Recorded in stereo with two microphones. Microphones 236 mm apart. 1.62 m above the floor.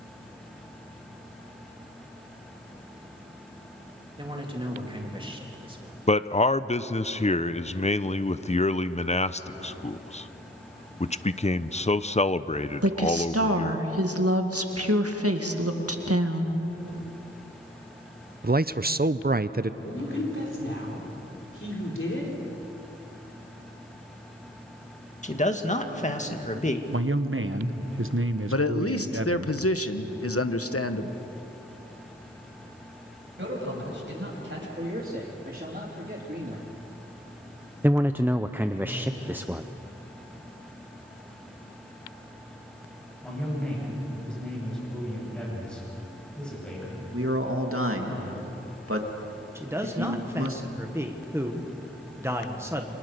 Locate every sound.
4.2 s a man speaking: 20° right (ahead or behind), 3.5 m
6.1 s a man speaking: 30° left (ahead or behind), 0.6 m
12.8 s a woman speaking: 80° right, 1.9 m
18.4 s a man speaking: 40° right (ahead or behind), 0.5 m
19.8 s a woman speaking: 60° left (ahead or behind), 4.5 m
25.2 s a man speaking: 30° left (ahead or behind), 1.8 m
26.9 s a man speaking: 60° right (ahead or behind), 1.2 m
28.5 s a man speaking: 75° left (ahead or behind), 1.2 m
33.4 s a man speaking: 55° right (ahead or behind), 8 m
34.8 s a man speaking: 40° right (ahead or behind), 3.5 m
37.8 s a man speaking: 10° right (ahead or behind), 0.6 m
43.2 s a man speaking: 5° left (ahead or behind), 9.5 m
47.1 s a man speaking: 65° right (ahead or behind), 2.5 m
49.5 s a man speaking: 10° right (ahead or behind), 1.4 m